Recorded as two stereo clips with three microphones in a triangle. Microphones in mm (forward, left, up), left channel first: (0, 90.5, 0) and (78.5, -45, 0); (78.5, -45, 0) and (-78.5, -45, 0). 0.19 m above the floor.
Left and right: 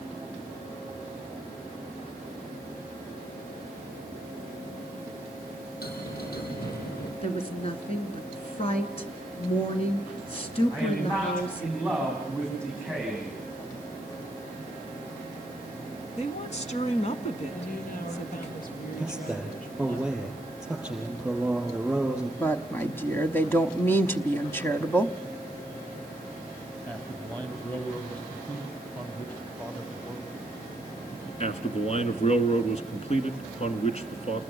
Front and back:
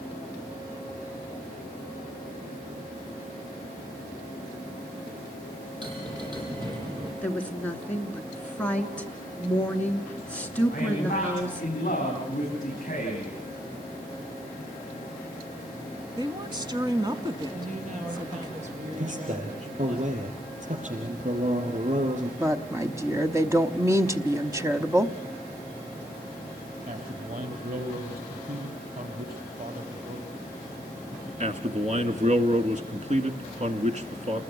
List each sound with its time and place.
5.8 s a bell: 120° left, 7.5 m
7.2 s a woman speaking: 80° left, 2.5 m
10.7 s a man speaking: 40° left, 8 m
16.2 s a woman speaking: 130° left, 1.3 m
17.5 s a woman speaking: 140° left, 4 m
19.0 s a man speaking: 145° right, 5.5 m
22.4 s a woman speaking: 165° left, 1.0 m
26.9 s a man speaking: 160° right, 6 m
31.4 s a man speaking: 155° left, 1.7 m